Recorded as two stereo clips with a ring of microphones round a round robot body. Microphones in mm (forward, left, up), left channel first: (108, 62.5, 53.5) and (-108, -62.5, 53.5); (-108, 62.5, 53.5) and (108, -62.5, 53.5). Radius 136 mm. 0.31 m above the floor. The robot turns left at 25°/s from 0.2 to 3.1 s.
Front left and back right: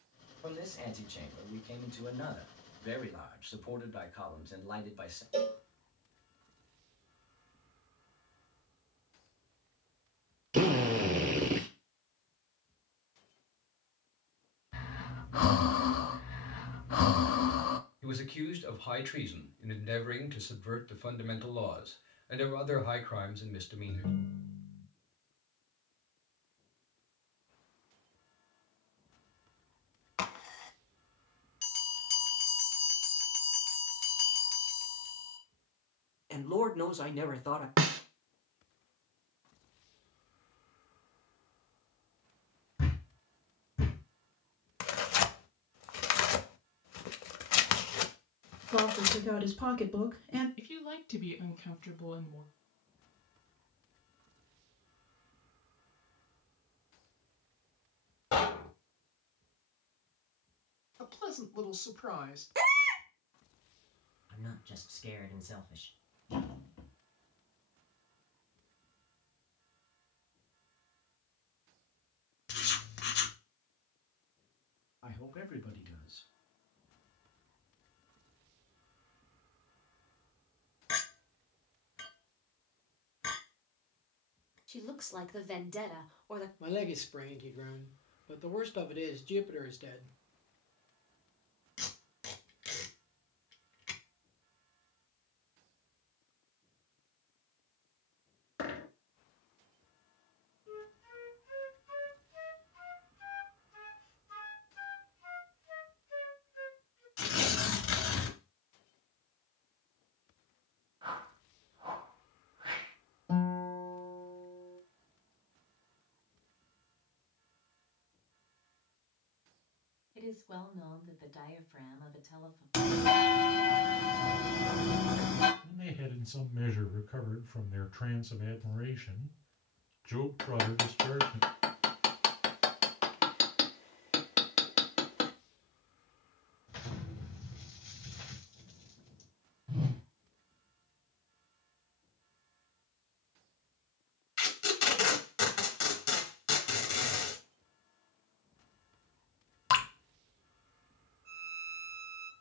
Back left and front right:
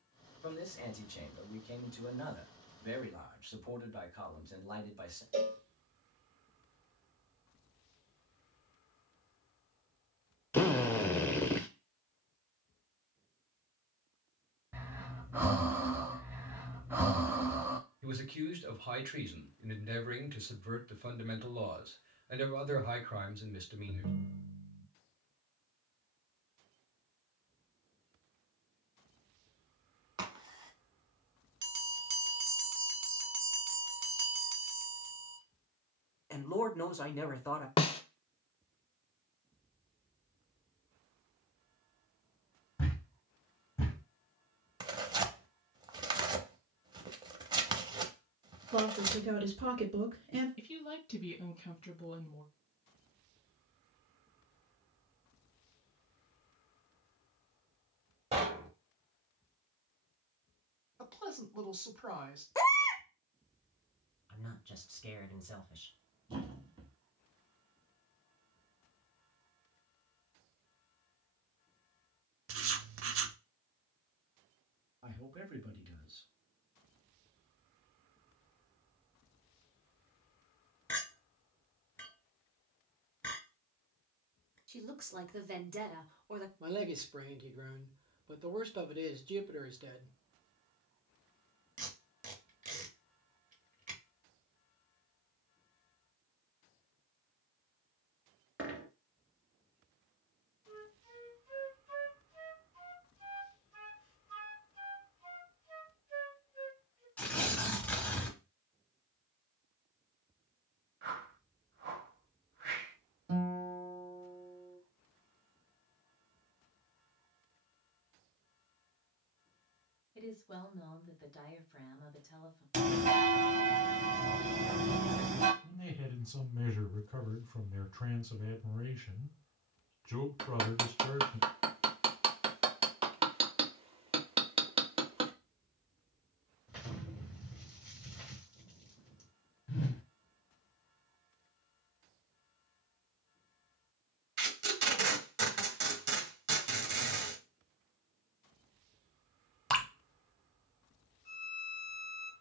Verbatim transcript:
From this antechamber we came into another, very large, supported by columns and lighted by He was accused of high treason in endeavoring to subvert the fundamental laws, and of other high crimes and misdemeanors. And Lord knows I never thought of... Crawford took out his pocketbook and... If you like to be uncomfortable and more... A pleasant little surprise. I'm not just scared and selfish. I hope everybody does. She looks like the Vendetta or the... My leg is sprained, he groaned. But the worst of it is, Jupiter is dead. It is well known that the diaphragm of a telephone... When they had in some measure recovered from their trance of admiration, Job Trotter discharged him.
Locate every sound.
0.4 s a man speaking: 110° left, 2 m; by 5.2 s 45° left, 2 m
5.3 s a cowbell: 85° right, 1.0 m
10.5 s a drill: 135° right, 0.8 m
14.7 s breathing: 50° left, 0.6 m
18.0 s a man speaking: 10° left, 1.7 m
23.9 s a ringtone: 5° right, 0.6 m
30.2 s a crack: 45° left, 0.7 m
31.6 s a bell: 35° right, 0.9 m
36.3 s a man speaking: 80° left, 1.0 m
37.8 s a snare drum: 150° right, 0.6 m
42.8 s a thud: 70° left, 2 m
44.8 s tearing paper: 45° left, 0.6 m
48.7 s a woman speaking: 70° right, 1.5 m
50.6 s a woman speaking: 85° left, 1.8 m
58.3 s knocking: 30° left, 1.6 m
61.0 s a woman speaking: 55° left, 1.7 m
62.5 s a baby crying: 140° right, 0.6 m
64.3 s a man speaking: 60° left, 2.5 m
66.3 s a thud: 40° left, 1.2 m
72.5 s writing: 10° right, 0.6 m
75.0 s a man speaking: 40° left, 2.5 m
80.9 s a clink: 65° left, 2 m
84.7 s a woman speaking: 55° right, 1.3 m
86.6 s a man speaking: 15° left, 0.9 m
91.8 s tape being pulled: 15° left, 1.1 m
98.6 s a dropped coin: 55° left, 1.7 m
100.7 s a flute: 30° left, 2 m
107.2 s tearing paper: 65° left, 0.8 m
111.0 s a whoosh: 80° right, 0.6 m
113.3 s a guitar: 55° right, 1.4 m
120.2 s a woman speaking: 80° left, 2 m
122.7 s a bell: 30° left, 1.2 m
125.6 s a man speaking: 45° left, 2.5 m
130.4 s hammering: 10° left, 0.8 m
136.7 s an explosion: 55° left, 1.5 m
139.7 s a whoosh: 145° left, 0.7 m
144.4 s tape being pulled: 10° left, 1.5 m
149.7 s dripping: 65° left, 0.9 m
151.2 s a violin: 175° right, 0.8 m